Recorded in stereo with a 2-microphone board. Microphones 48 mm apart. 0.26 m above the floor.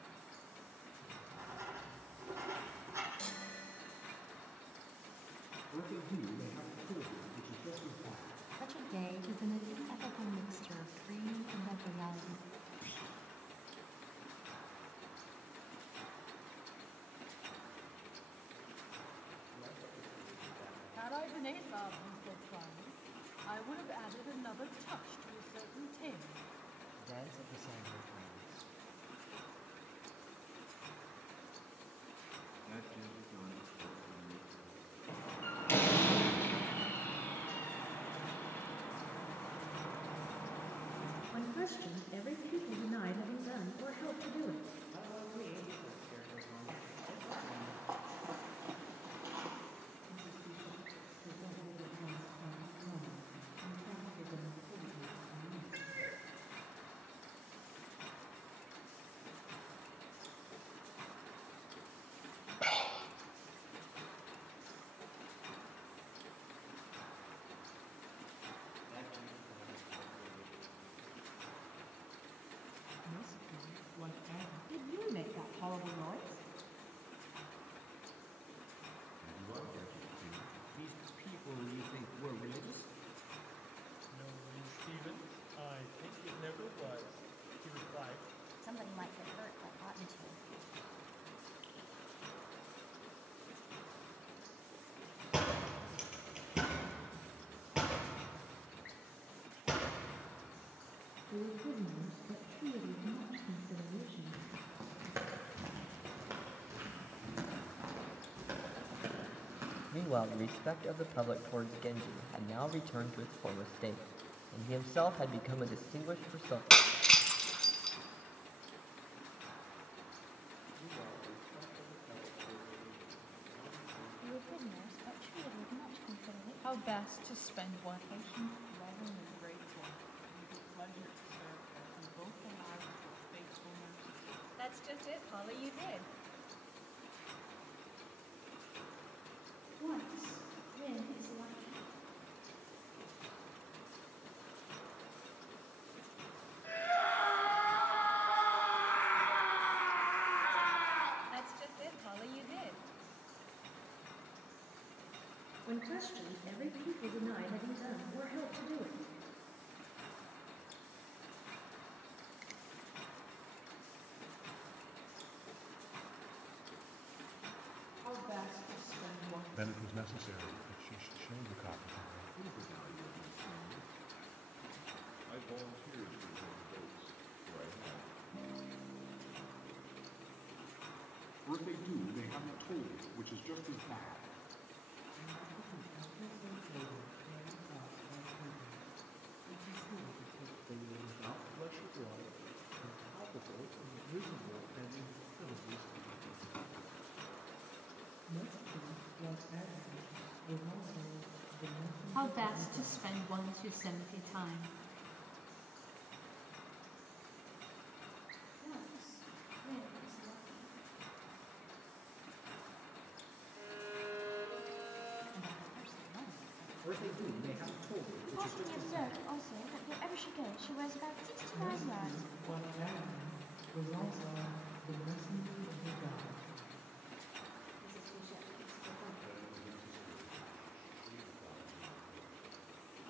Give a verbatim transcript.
Such a gauge is an atypical mixture of dreaming and of reality. Had I been Aesop instead, Primus, I would have added another touch to a certain tale. Dance of the Sandwich Rings. That tale is not important. When questioned, every pupil denied having done or helped to do it. That was me, said Scarecrow's mom. That tale is not called for matrix. Mercifully, whatever did you make that horrible noise? As you are, Captain Stevens. These people you think were religious? Knowing Stevens, I think it never was, he replied. Somebody might get hurt that oughtn't to. They were prisoners, but treated with much consideration. Meanwhile, the respect of the public towards Genji had now returned to its former state, and he himself had become a distinguished persona. Meanwhile, the respect of the public towards Genji had now returned. They were prisoners, but treated with much consideration. How best to spend one patient, loving, and grateful. It was a pleasure to serve her, and both the lads were faithful nurses. That's just it, Polly, you did. Once, Grin is lucky. That's just it, Polly, you did. When questioned, every pupil denied having done or helped to do it. How best to spend one... Then it was necessary that she should show the copy to her. What is the value of these stones? Asked Tom. I volunteered for one of the boats, for I had. Or if they do, they haven't told me, which is just as bad. A microphone ultrasound laser carried across by Clinton and proceeded to take... They were without flesh or blood, impalpable, invisible, and incredibly stupid. Mercifully, whatever was also the messenger... How best to spend one to seventy time. Once, Grin is lucky. And I thirst again. Or if they do, they haven't told me, which is just as bad. Also, that wherever she goes, she wears about sixty-nine yards. Whatever was also the messenger of the gods. Missus Touchette speaks for fun. Then it was necessary that she should show the copy to her.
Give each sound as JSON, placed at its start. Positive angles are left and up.
{"t": 1.0, "sound": "writing", "side_deg": -80, "distance_m": 3.5}
{"t": 3.2, "sound": "a chime", "side_deg": 25, "distance_m": 1.8}
{"t": 5.7, "sound": "a man speaking", "side_deg": 30, "distance_m": 3.0}
{"t": 8.6, "sound": "a woman speaking", "side_deg": -15, "distance_m": 2.0}
{"t": 12.8, "sound": "a clunk", "side_deg": 40, "distance_m": 2.0}
{"t": 19.5, "sound": "a man speaking", "side_deg": -30, "distance_m": 8.0}
{"t": 21.0, "sound": "a woman speaking", "side_deg": 25, "distance_m": 1.4}
{"t": 27.0, "sound": "a man speaking", "side_deg": -10, "distance_m": 1.5}
{"t": 32.7, "sound": "a man speaking", "side_deg": -20, "distance_m": 2.5}
{"t": 35.1, "sound": "a door slam", "side_deg": 55, "distance_m": 5.0}
{"t": 41.3, "sound": "a woman speaking", "side_deg": 65, "distance_m": 3.0}
{"t": 44.9, "sound": "a man speaking", "side_deg": -20, "distance_m": 7.0}
{"t": 46.7, "sound": "a zipper", "side_deg": -70, "distance_m": 5.0}
{"t": 50.1, "sound": "a woman speaking", "side_deg": -45, "distance_m": 6.5}
{"t": 55.7, "sound": "a cat meowing", "side_deg": -80, "distance_m": 1.7}
{"t": 62.6, "sound": "breathing", "side_deg": 20, "distance_m": 0.6}
{"t": 68.9, "sound": "a man speaking", "side_deg": 5, "distance_m": 6.0}
{"t": 73.0, "sound": "a woman speaking", "side_deg": -15, "distance_m": 2.5}
{"t": 74.7, "sound": "a woman speaking", "side_deg": -40, "distance_m": 1.5}
{"t": 79.2, "sound": "a man speaking", "side_deg": -50, "distance_m": 3.5}
{"t": 80.7, "sound": "a man speaking", "side_deg": 45, "distance_m": 1.8}
{"t": 84.1, "sound": "a woman speaking", "side_deg": -5, "distance_m": 1.4}
{"t": 88.6, "sound": "a woman speaking", "side_deg": -5, "distance_m": 1.8}
{"t": 91.6, "sound": "a finger snap", "side_deg": -50, "distance_m": 5.5}
{"t": 95.3, "sound": "a door slam", "side_deg": -15, "distance_m": 5.0}
{"t": 101.3, "sound": "a woman speaking", "side_deg": -70, "distance_m": 3.0}
{"t": 104.3, "sound": "footsteps", "side_deg": -85, "distance_m": 6.0}
{"t": 109.9, "sound": "a man speaking", "side_deg": 25, "distance_m": 1.0}
{"t": 116.7, "sound": "breaking glass", "side_deg": 15, "distance_m": 1.5}
{"t": 120.8, "sound": "a man speaking", "side_deg": 0, "distance_m": 7.0}
{"t": 124.2, "sound": "a woman speaking", "side_deg": -25, "distance_m": 1.4}
{"t": 126.6, "sound": "a woman speaking", "side_deg": 30, "distance_m": 1.1}
{"t": 128.1, "sound": "a woman speaking", "side_deg": 30, "distance_m": 1.9}
{"t": 134.6, "sound": "a woman speaking", "side_deg": 0, "distance_m": 1.3}
{"t": 139.8, "sound": "a woman speaking", "side_deg": -35, "distance_m": 7.0}
{"t": 146.6, "sound": "a scream", "side_deg": 40, "distance_m": 4.5}
{"t": 151.3, "sound": "a woman speaking", "side_deg": -20, "distance_m": 1.4}
{"t": 155.7, "sound": "a woman speaking", "side_deg": -75, "distance_m": 4.5}
{"t": 162.4, "sound": "a finger snap", "side_deg": -10, "distance_m": 1.1}
{"t": 168.0, "sound": "a woman speaking", "side_deg": -80, "distance_m": 9.0}
{"t": 169.5, "sound": "a man speaking", "side_deg": -20, "distance_m": 1.1}
{"t": 172.4, "sound": "a man speaking", "side_deg": 60, "distance_m": 2.5}
{"t": 175.3, "sound": "a man speaking", "side_deg": -35, "distance_m": 3.5}
{"t": 178.3, "sound": "a guitar", "side_deg": 5, "distance_m": 2.5}
{"t": 181.4, "sound": "a man speaking", "side_deg": 40, "distance_m": 2.0}
{"t": 185.2, "sound": "a woman speaking", "side_deg": 75, "distance_m": 10.0}
{"t": 190.7, "sound": "a man speaking", "side_deg": -65, "distance_m": 3.0}
{"t": 195.9, "sound": "a rattle", "side_deg": 35, "distance_m": 1.9}
{"t": 198.3, "sound": "a woman speaking", "side_deg": -10, "distance_m": 4.0}
{"t": 202.2, "sound": "a woman speaking", "side_deg": -40, "distance_m": 2.0}
{"t": 208.6, "sound": "a woman speaking", "side_deg": -5, "distance_m": 6.0}
{"t": 213.6, "sound": "a violin", "side_deg": -65, "distance_m": 2.5}
{"t": 215.3, "sound": "a woman speaking", "side_deg": 15, "distance_m": 1.9}
{"t": 216.8, "sound": "a man speaking", "side_deg": -70, "distance_m": 4.5}
{"t": 218.3, "sound": "a woman speaking", "side_deg": 20, "distance_m": 1.8}
{"t": 221.5, "sound": "a woman speaking", "side_deg": 20, "distance_m": 8.5}
{"t": 227.8, "sound": "a woman speaking", "side_deg": -45, "distance_m": 8.5}
{"t": 229.2, "sound": "a man speaking", "side_deg": -45, "distance_m": 7.5}